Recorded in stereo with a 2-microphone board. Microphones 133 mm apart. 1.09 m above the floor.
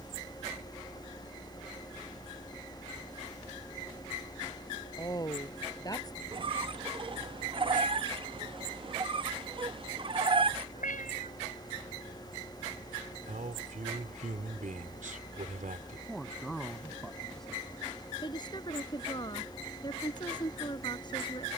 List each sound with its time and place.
5.0 s a woman speaking: 30° left (ahead or behind)
6.3 s a squeak: 40° right (ahead or behind)
10.8 s a cat meowing: 80° left
13.3 s a man speaking: 80° right
16.1 s a man speaking: 5° left (ahead or behind)
18.2 s a woman speaking: 35° left (ahead or behind)